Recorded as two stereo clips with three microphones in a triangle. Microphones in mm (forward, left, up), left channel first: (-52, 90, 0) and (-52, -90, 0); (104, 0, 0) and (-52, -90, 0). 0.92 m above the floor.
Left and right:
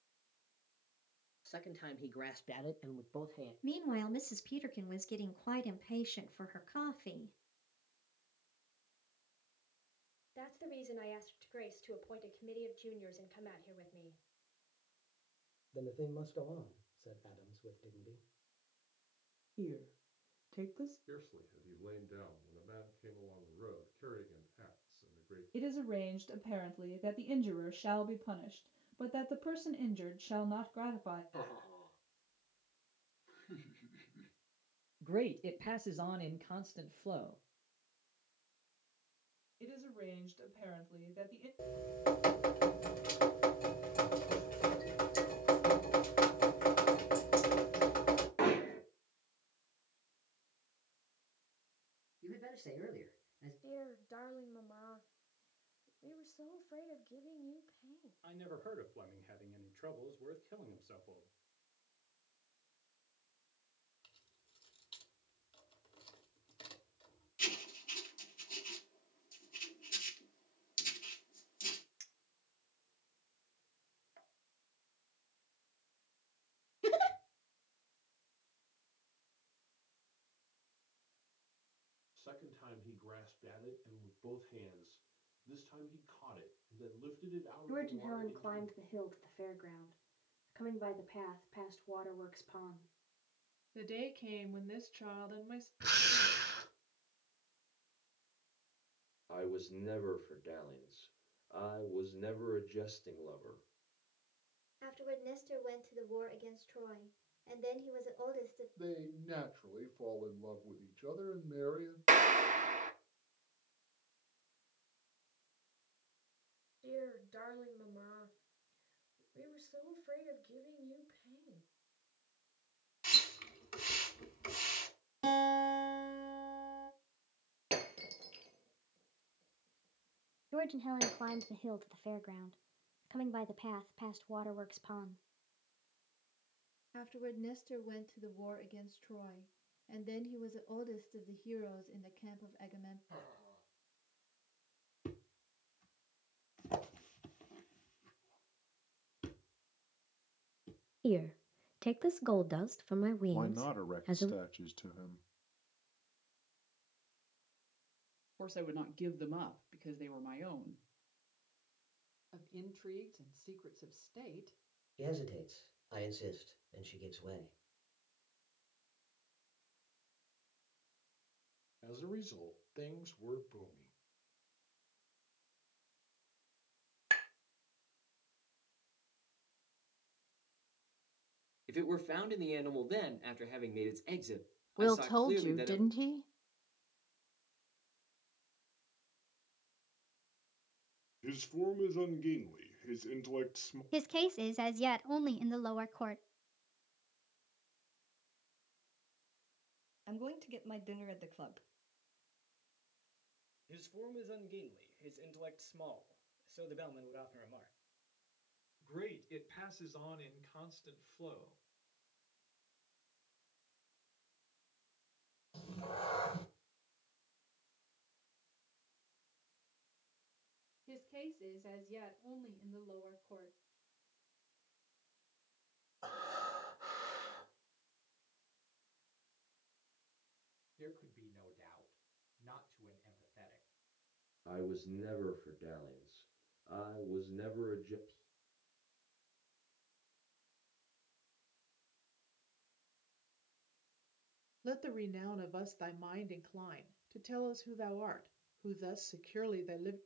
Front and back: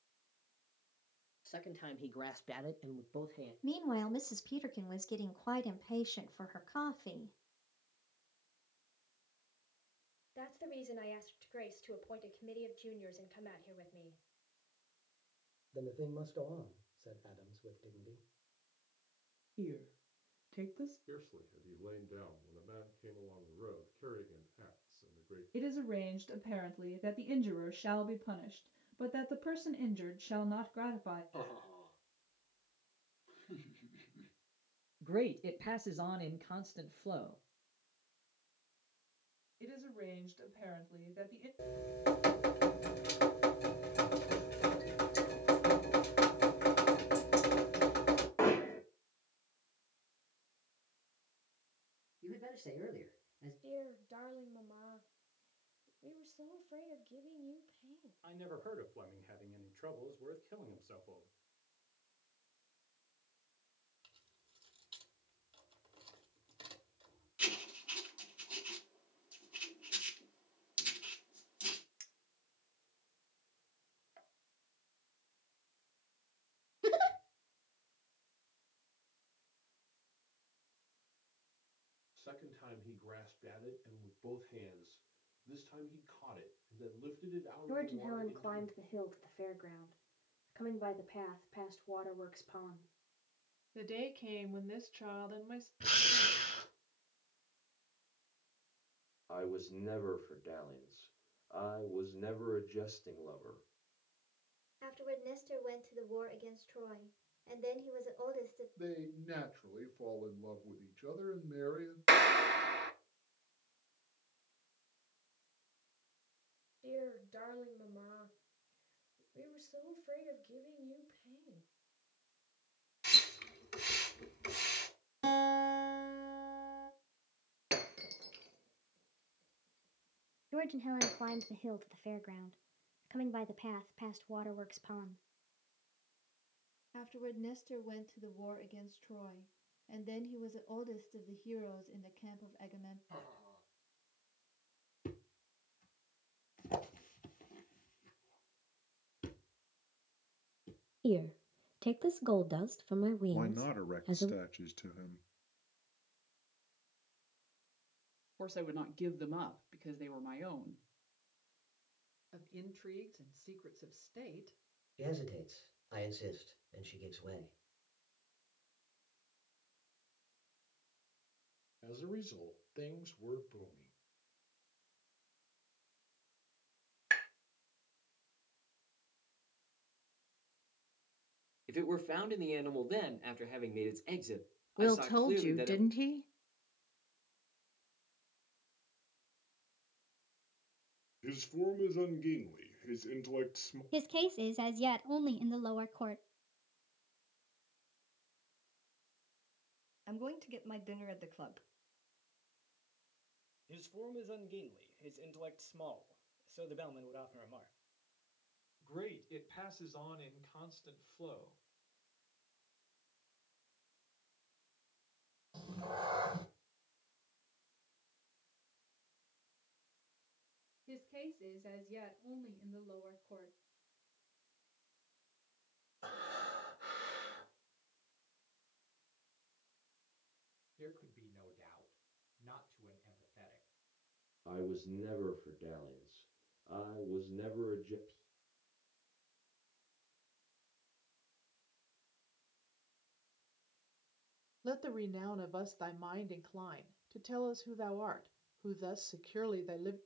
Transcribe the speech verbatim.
Second time he grasped at it and with both hands. Meanwhile, Missus Peterkin was getting quite impatient for her coffee. That's the reason I asked Grace to appoint a committee of juniors and come out here with me. Then the thing must go on, said Adams with dignity. Here, take this. Scarcely had he lain down when a man came along the road carrying an axe and a great... It is arranged, apparently, that the injurer shall be punished, but that the person injured shall not gratify... Great, it passes on in constant flow. It is arranged, apparently, that the... You had better say earlier, as... Dear, darling Mama, we were so afraid of giving you pain. I never heard of Fleming having any troubles worth killing himself over. Second time he grasped at it, and with both hands. This time he caught it, and then lifted it out George of the and Helen climbed the hill to the fairground, coming by the path past Waterworks Pond. The day came when this child and my... I was never for dalliance. I was never a jesting lover. Afterward, Nestor went to the war against Troy. And then he was the oldest of... They naturally fall in love with each other and marry... Dear, darling Mama, we were so afraid of giving you pain. George and Helen climbed the hill to the fairground, coming by the path past Waterworks Pond. Afterward, Nestor went to the war against Troy, and then he was the oldest of the heroes in the camp of Agamemnon. Here, take this gold dust from my wings. Why not erect a... statues to him? Of course, I would not give them up because they were my own. Of intrigues and secrets of state. She hesitates. I insist, and she gives way. As a result, things were booming. If it were found in the animal then, after having made its exit, Will I saw told you, that didn't it... he? His form is ungainly, his intellect small. His case is, as yet, only in the lower court. I'm going to get my dinner at the club. His form is ungainly, his intellect small, so the bellman would often remark. Great, it passes on in constant flow. His case is, as yet, only in the lower court. There could be no doubt, not to an empathetic. I was never for dalliance. I was never a jet. Let the renown of us thy mind incline, to tell us who thou art, who thus securely thy liv...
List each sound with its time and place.
1.4 s a man speaking: 65° left, 1.7 m; by 3.5 s 150° right, 1.3 m
3.6 s a woman speaking: 95° left, 1.4 m
10.3 s a woman speaking: 65° left, 3 m
15.7 s a man speaking: 145° left, 2 m
19.6 s a woman speaking: 160° right, 1.3 m
21.1 s a man speaking: 105° right, 2.5 m
25.5 s a woman speaking: 150° right, 1.4 m
31.3 s laughter: 80° left, 2.5 m
35.0 s a man speaking: 130° right, 0.7 m
39.6 s a woman speaking: 140° right, 4 m
41.6 s dripping: 50° left, 2 m
48.4 s hammering: 105° left, 2 m
52.2 s a man speaking: 110° right, 3 m
53.6 s a woman speaking: 160° left, 1.7 m
58.2 s a man speaking: 115° right, 2 m
64.0 s keys jangling: 150° left, 1.9 m
67.4 s writing: 130° left, 2 m
72.0 s a clink: 115° right, 1.5 m
76.8 s a giggle: 145° left, 1.1 m
82.2 s a man speaking: 140° right, 4 m
87.7 s a woman speaking: 70° left, 2.5 m
93.8 s a woman speaking: 120° right, 1.8 m
95.8 s a drill: 110° right, 4 m
99.3 s a man speaking: 105° left, 2.5 m
104.8 s a woman speaking: 120° right, 3 m
108.8 s a man speaking: 155° right, 2.5 m
112.1 s a clap: 140° right, 1.4 m
116.8 s a woman speaking: 110° right, 4.5 m
123.0 s a splash: 50° left, 3 m
125.2 s a guitar: 135° right, 5 m
127.7 s breaking glass: 145° right, 3 m
130.5 s a woman speaking: 135° right, 0.9 m
136.9 s a woman speaking: 65° left, 1.3 m
143.1 s laughter: 120° right, 4.5 m
145.1 s a thud: 60° left, 1.6 m
151.0 s a woman speaking: 170° right, 0.6 m
153.3 s a man speaking: 35° left, 0.6 m
158.4 s a woman speaking: 125° right, 1.3 m
162.3 s a woman speaking: 155° right, 1.9 m
165.0 s a man speaking: 150° right, 3.5 m
171.8 s a man speaking: 65° left, 2 m
177.1 s tapping: 150° right, 1.5 m
181.7 s a man speaking: 110° right, 1.6 m
184.8 s a woman speaking: 30° left, 0.6 m
191.2 s a man speaking: 50° left, 1.4 m
193.9 s a woman speaking: 175° right, 0.6 m
200.1 s a woman speaking: 125° right, 1.0 m
203.7 s a man speaking: 100° right, 1.6 m
208.8 s a man speaking: 90° left, 2 m
215.5 s a cat meowing: 150° left, 1.5 m
220.9 s a woman speaking: 165° right, 2.5 m
226.0 s breathing: 160° right, 2.5 m
230.8 s a man speaking: 115° right, 3.5 m
234.4 s a man speaking: 100° right, 2.5 m
238.1 s whispering: 155° right, 4 m
244.6 s a woman speaking: 90° right, 1.2 m